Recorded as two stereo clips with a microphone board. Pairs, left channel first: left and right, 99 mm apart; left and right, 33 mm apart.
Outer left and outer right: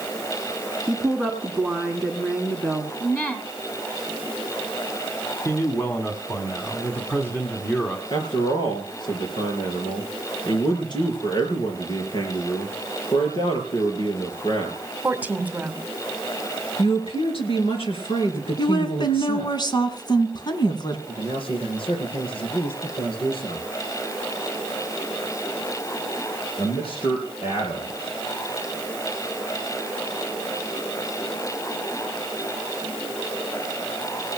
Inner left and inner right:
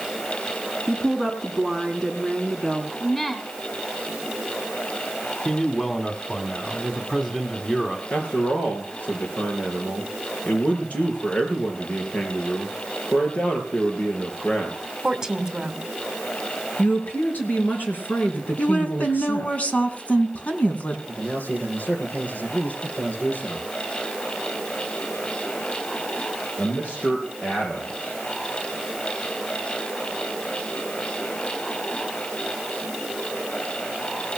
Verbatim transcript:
He pulled up the blind and rang the bell. Next. He knew well enough by now that the President of Europe... After all, said the fine animal, it wouldn't do for everyone to be a kangaroo, for I doubt if there would be enough grass. Fourteenth row. You appear to be much afraid that the king will accept. You would have been no worse off than plenty of liberty. And they'll see that in certain cases of youth, it does do so. A Mister Adams.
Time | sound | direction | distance
0.9 | a woman speaking | 5° right (ahead or behind) | 2 m
3.0 | a woman speaking | 15° left (ahead or behind) | 3 m
5.5 | a man speaking | 25° left (ahead or behind) | 1.9 m
8.1 | a man speaking | 50° left (ahead or behind) | 6 m
15.0 | a woman speaking | 15° right (ahead or behind) | 1.9 m
16.8 | a woman speaking | 70° left (ahead or behind) | 4.5 m
18.6 | a woman speaking | 50° left (ahead or behind) | 3 m
21.1 | a man speaking | 65° left (ahead or behind) | 9.5 m
26.6 | a man speaking | 80° left | 6.5 m